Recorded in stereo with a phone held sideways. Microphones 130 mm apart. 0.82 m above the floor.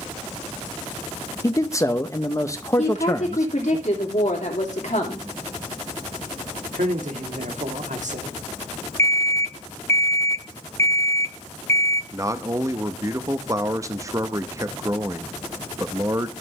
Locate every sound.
1.4 s a man speaking: 25° left (ahead or behind), 0.6 m
2.8 s a woman speaking: 65° left (ahead or behind), 2 m
6.8 s a man speaking: 70° right (ahead or behind), 1.6 m
9.0 s an alarm clock: 20° left (ahead or behind), 0.5 m
12.1 s a man speaking: 25° right (ahead or behind), 0.5 m